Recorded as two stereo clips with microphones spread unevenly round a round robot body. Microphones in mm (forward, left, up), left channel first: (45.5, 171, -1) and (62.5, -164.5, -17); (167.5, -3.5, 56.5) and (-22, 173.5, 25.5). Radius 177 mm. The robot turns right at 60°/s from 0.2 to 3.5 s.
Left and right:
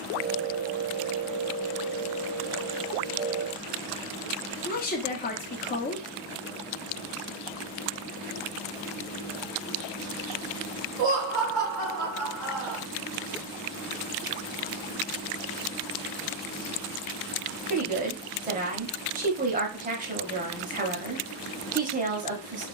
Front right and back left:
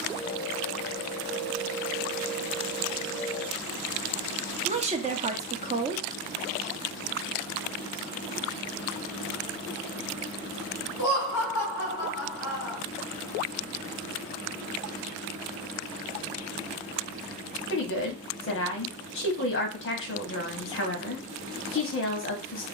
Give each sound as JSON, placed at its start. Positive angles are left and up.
{"t": 4.7, "sound": "a woman speaking", "azimuth_deg": 135, "distance_m": 0.7}
{"t": 11.0, "sound": "laughter", "azimuth_deg": -75, "distance_m": 2.5}
{"t": 17.7, "sound": "a woman speaking", "azimuth_deg": -40, "distance_m": 1.2}